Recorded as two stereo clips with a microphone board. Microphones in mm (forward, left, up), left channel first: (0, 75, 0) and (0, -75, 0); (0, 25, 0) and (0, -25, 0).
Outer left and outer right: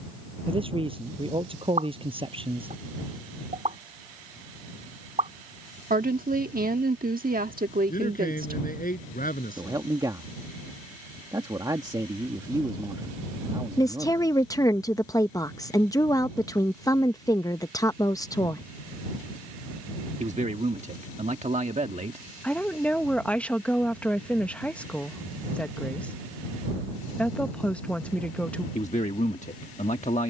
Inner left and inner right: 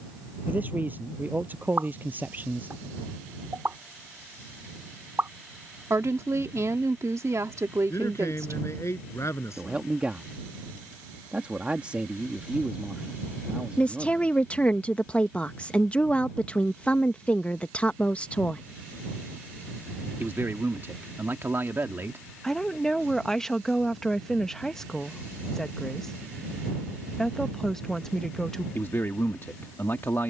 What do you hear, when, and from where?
0.5 s a man speaking: 40° right (ahead or behind)
1.8 s a pop: 55° right (ahead or behind)
5.9 s a woman speaking: 75° right (ahead or behind)
7.9 s a man speaking: 70° left (ahead or behind)
9.6 s a man speaking: 25° right (ahead or behind)
13.8 s a woman speaking: 25° left (ahead or behind)
20.2 s a man speaking: 50° right (ahead or behind)
22.4 s a woman speaking: 10° left (ahead or behind)
28.8 s a man speaking: 55° left (ahead or behind)